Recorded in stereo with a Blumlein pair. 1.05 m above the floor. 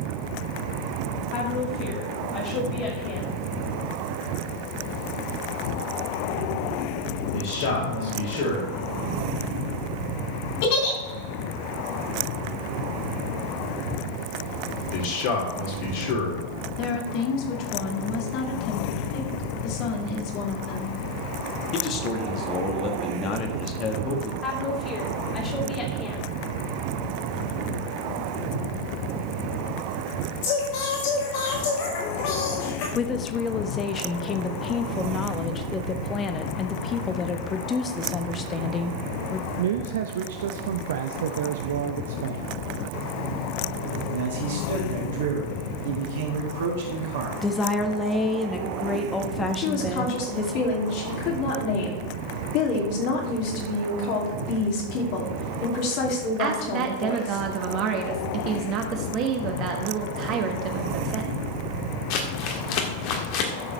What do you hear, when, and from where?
1.3 s a woman speaking: 45° left, 0.9 m; by 3.4 s 40° left, 2.5 m
7.3 s a man speaking: 55° left, 4 m
10.6 s a giggle: 50° left, 4 m
14.9 s a man speaking: 50° left, 3 m
16.8 s a woman speaking: 40° left, 1.9 m
21.7 s a man speaking: 35° left, 1.5 m
24.4 s a woman speaking: 25° left, 2.5 m
30.4 s singing: 50° left, 5 m
33.0 s a woman speaking: 25° left, 0.9 m
39.6 s a man speaking: 60° right, 0.6 m
44.1 s a man speaking: 60° right, 1.9 m
47.4 s a woman speaking: 15° left, 1.4 m
49.6 s a woman speaking: 45° left, 2.5 m
56.4 s a woman speaking: 35° right, 1.3 m
62.1 s crumpling: 45° left, 1.6 m